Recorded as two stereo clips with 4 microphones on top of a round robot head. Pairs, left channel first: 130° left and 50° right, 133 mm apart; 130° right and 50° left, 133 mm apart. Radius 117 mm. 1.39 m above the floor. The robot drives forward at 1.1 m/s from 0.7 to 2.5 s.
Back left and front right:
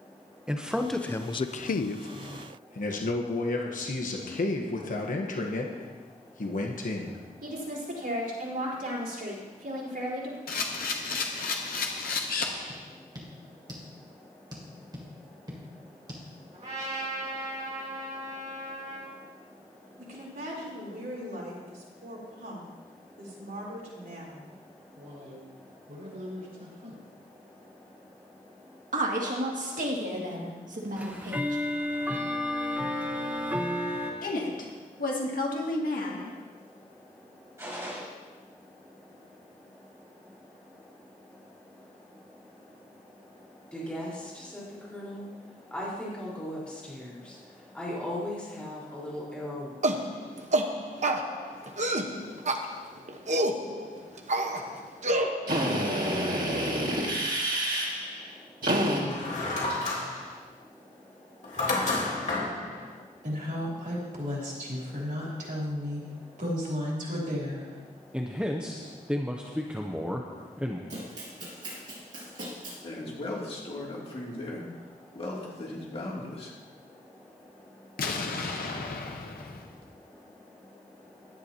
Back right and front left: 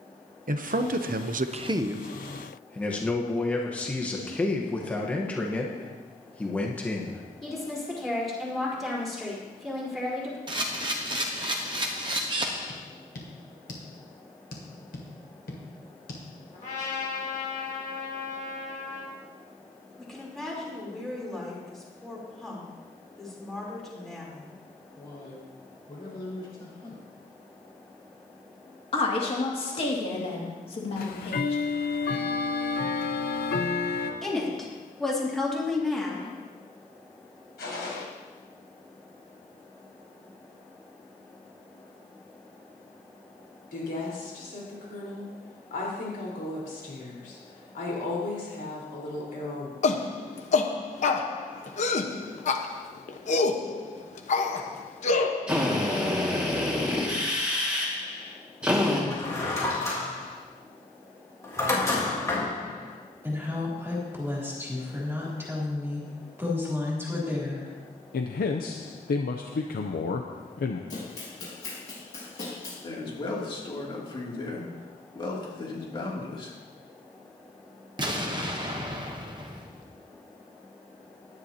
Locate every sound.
0.5 s a man speaking: 35° left, 1.1 m; by 7.2 s 150° left, 1.2 m
7.4 s a woman speaking: 40° right, 4.5 m
10.5 s a camera shutter: 105° left, 1.0 m
12.7 s tapping: 115° right, 1.8 m
16.5 s a trumpet: 90° right, 3 m
20.0 s a woman speaking: 40° right, 4 m
24.9 s a man speaking: 75° right, 4.5 m
28.9 s a woman speaking: 80° right, 2.5 m
31.0 s ticking: 130° right, 0.9 m
34.2 s a woman speaking: 145° left, 2.5 m
37.6 s a gunshot: 125° right, 2.5 m
43.7 s a woman speaking: 150° right, 4.5 m
49.8 s a shout: 90° right, 1.2 m
55.5 s a drill: 30° right, 2.5 m
59.1 s a drawer: 165° left, 3.5 m
63.2 s a woman speaking: 20° right, 3.5 m
68.1 s a man speaking: 135° right, 0.7 m
70.9 s running footsteps: 90° right, 4.5 m; by 72.7 s 80° right, 5 m
72.8 s a man speaking: 175° left, 3 m
78.0 s an explosion: 110° left, 1.0 m